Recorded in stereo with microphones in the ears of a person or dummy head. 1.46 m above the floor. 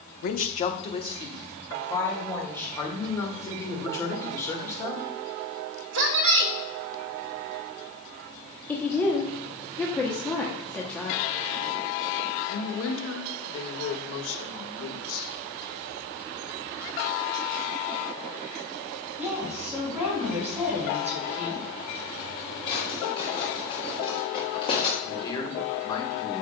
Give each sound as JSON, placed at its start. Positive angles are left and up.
{"t": 0.2, "sound": "a woman speaking", "side_deg": 55, "distance_m": 0.7}
{"t": 2.8, "sound": "a man speaking", "side_deg": 20, "distance_m": 1.7}
{"t": 5.9, "sound": "a woman speaking", "side_deg": -80, "distance_m": 1.6}
{"t": 8.7, "sound": "a woman speaking", "side_deg": 10, "distance_m": 0.8}
{"t": 12.5, "sound": "a woman speaking", "side_deg": 85, "distance_m": 1.4}
{"t": 19.2, "sound": "a woman speaking", "side_deg": -5, "distance_m": 3.0}
{"t": 22.7, "sound": "a drawer", "side_deg": 30, "distance_m": 1.1}
{"t": 25.0, "sound": "a man speaking", "side_deg": 25, "distance_m": 1.2}